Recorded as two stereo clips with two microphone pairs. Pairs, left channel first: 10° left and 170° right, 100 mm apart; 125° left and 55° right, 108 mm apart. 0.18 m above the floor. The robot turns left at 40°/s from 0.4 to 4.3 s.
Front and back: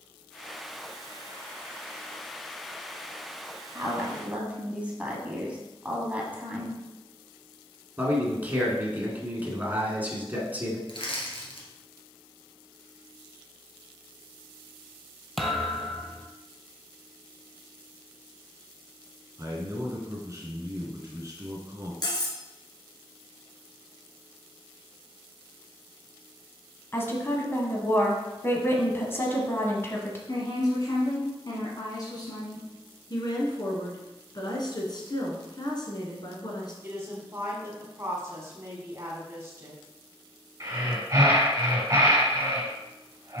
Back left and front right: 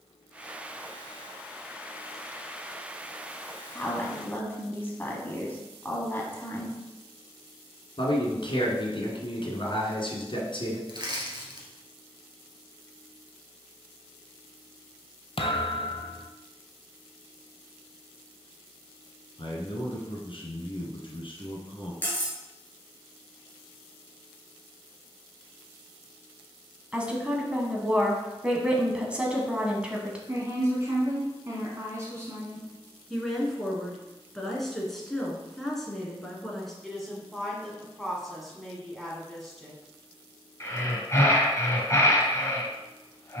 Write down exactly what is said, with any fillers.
How I loved him these five years, all that time. Like we didn't even care if you communicated with eyes, whose depths in it. I had no other purpose in you but to restore calm. As to contraband the war, Great Britain put such a broad interpretation. Her hands were trembling and her eyes were smiling. He ran forward, but I stood still, fascinated by what I saw. It is implied that the process may be atavistic.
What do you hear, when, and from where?
3.8 s a woman speaking: 160° left, 1.5 m; by 6.8 s 140° left, 1.5 m
8.0 s a man speaking: 120° left, 1.7 m
10.9 s crushing: 10° right, 1.7 m
15.4 s a thud: 95° left, 0.8 m
19.4 s a man speaking: 135° left, 2.0 m
22.0 s cutlery clinking: 55° left, 1.8 m
26.9 s a woman speaking: 10° left, 1.2 m
30.3 s a woman speaking: 5° right, 1.3 m
33.1 s a woman speaking: 40° left, 1.7 m
36.8 s a woman speaking: 145° right, 1.4 m
40.6 s breathing: 165° left, 1.8 m